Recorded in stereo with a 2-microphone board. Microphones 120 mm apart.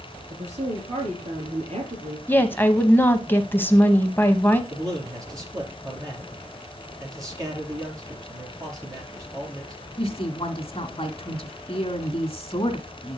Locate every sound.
0.3 s a woman speaking: 60° right (ahead or behind), 3.5 m
2.3 s a woman speaking: 15° left (ahead or behind), 1.0 m
4.7 s a man speaking: 30° right (ahead or behind), 4 m
10.0 s a woman speaking: 45° left (ahead or behind), 2.0 m